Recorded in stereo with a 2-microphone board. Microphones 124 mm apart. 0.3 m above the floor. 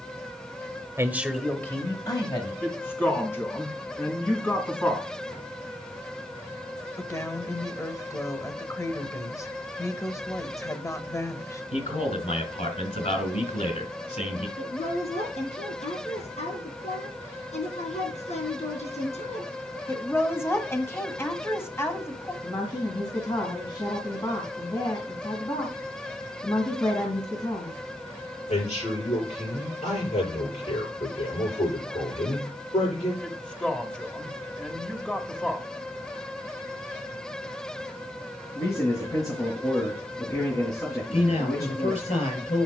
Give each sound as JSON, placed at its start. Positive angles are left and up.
{"t": 1.0, "sound": "a man speaking", "side_deg": -20, "distance_m": 1.3}
{"t": 2.6, "sound": "a man speaking", "side_deg": 20, "distance_m": 3.5}
{"t": 7.0, "sound": "a woman speaking", "side_deg": 25, "distance_m": 1.2}
{"t": 11.7, "sound": "a man speaking", "side_deg": 70, "distance_m": 3.5}
{"t": 14.6, "sound": "a woman speaking", "side_deg": 65, "distance_m": 5.0}
{"t": 19.9, "sound": "a woman speaking", "side_deg": 20, "distance_m": 1.6}
{"t": 22.4, "sound": "a woman speaking", "side_deg": 35, "distance_m": 3.0}
{"t": 28.5, "sound": "a man speaking", "side_deg": 70, "distance_m": 8.0}
{"t": 33.2, "sound": "a man speaking", "side_deg": 10, "distance_m": 1.2}
{"t": 38.5, "sound": "a man speaking", "side_deg": 30, "distance_m": 3.0}
{"t": 41.1, "sound": "a man speaking", "side_deg": 80, "distance_m": 5.5}